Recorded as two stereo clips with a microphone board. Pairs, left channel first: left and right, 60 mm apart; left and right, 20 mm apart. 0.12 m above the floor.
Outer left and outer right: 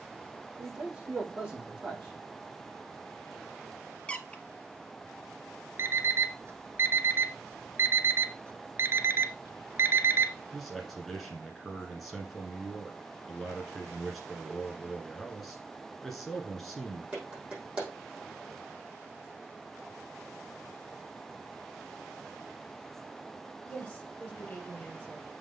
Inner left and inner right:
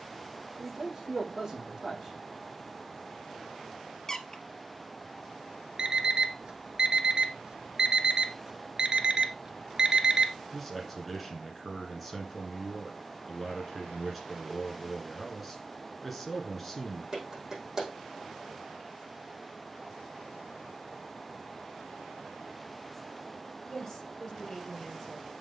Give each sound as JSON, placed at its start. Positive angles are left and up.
{"t": 0.6, "sound": "a man speaking", "side_deg": -25, "distance_m": 5.5}
{"t": 4.1, "sound": "a squeak", "side_deg": 20, "distance_m": 0.7}
{"t": 5.8, "sound": "an alarm clock", "side_deg": -45, "distance_m": 1.0}
{"t": 10.5, "sound": "a man speaking", "side_deg": 0, "distance_m": 1.4}
{"t": 17.1, "sound": "a clap", "side_deg": -25, "distance_m": 5.0}
{"t": 23.6, "sound": "a woman speaking", "side_deg": 20, "distance_m": 2.5}